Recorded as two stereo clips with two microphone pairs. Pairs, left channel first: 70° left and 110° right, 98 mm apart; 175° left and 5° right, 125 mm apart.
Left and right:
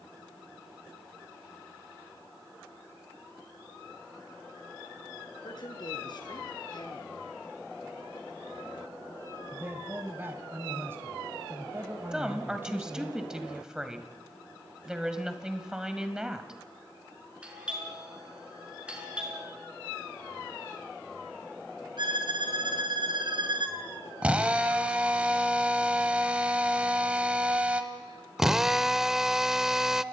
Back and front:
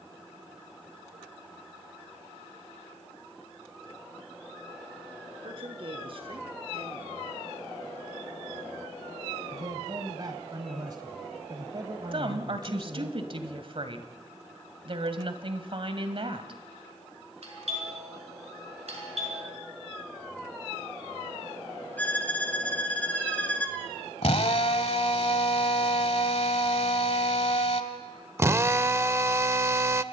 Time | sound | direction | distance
5.4 | a man speaking | 30° left | 4 m
9.5 | a man speaking | 55° right | 1.5 m
12.1 | a woman speaking | 30° right | 1.9 m
17.4 | a doorbell | 35° right | 5.5 m
22.0 | a violin | 115° right | 3 m
24.2 | a drill | 175° left | 1.5 m
28.4 | a drill | 40° right | 0.6 m